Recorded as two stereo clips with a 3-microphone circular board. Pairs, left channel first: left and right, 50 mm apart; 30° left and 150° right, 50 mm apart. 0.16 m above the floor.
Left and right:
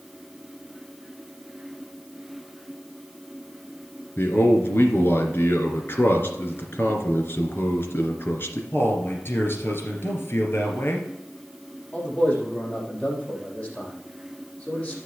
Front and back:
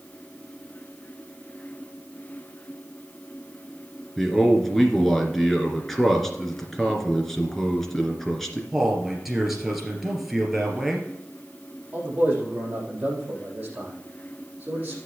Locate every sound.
4.2 s a man speaking: 110° left, 2.5 m
8.7 s a man speaking: 125° left, 2.5 m
11.9 s a man speaking: 150° left, 6 m